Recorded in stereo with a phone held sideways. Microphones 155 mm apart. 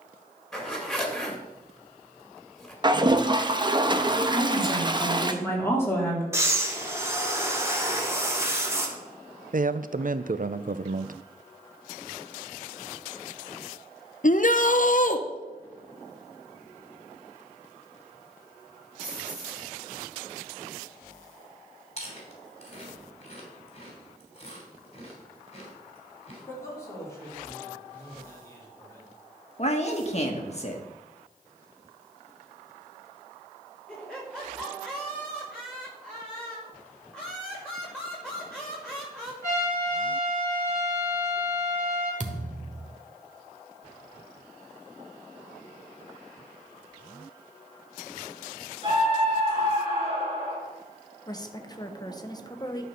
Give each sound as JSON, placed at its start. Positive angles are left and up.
{"t": 0.5, "sound": "a zipper", "side_deg": 5, "distance_m": 2.5}
{"t": 2.8, "sound": "a toilet flushing", "side_deg": -30, "distance_m": 0.8}
{"t": 4.3, "sound": "a woman speaking", "side_deg": 15, "distance_m": 3.5}
{"t": 6.3, "sound": "breathing", "side_deg": -15, "distance_m": 1.8}
{"t": 9.5, "sound": "a man speaking", "side_deg": -60, "distance_m": 0.5}
{"t": 14.2, "sound": "a shout", "side_deg": 60, "distance_m": 1.0}
{"t": 19.0, "sound": "keys jangling", "side_deg": 5, "distance_m": 5.5}
{"t": 22.0, "sound": "chewing", "side_deg": 40, "distance_m": 3.0}
{"t": 26.5, "sound": "a man speaking", "side_deg": 20, "distance_m": 4.0}
{"t": 29.6, "sound": "a man speaking", "side_deg": 45, "distance_m": 1.9}
{"t": 33.9, "sound": "laughter", "side_deg": 5, "distance_m": 5.5}
{"t": 39.4, "sound": "a trumpet", "side_deg": 20, "distance_m": 6.0}
{"t": 42.2, "sound": "a thud", "side_deg": -50, "distance_m": 1.3}
{"t": 48.8, "sound": "a scream", "side_deg": 40, "distance_m": 5.0}
{"t": 51.3, "sound": "a woman speaking", "side_deg": 25, "distance_m": 1.0}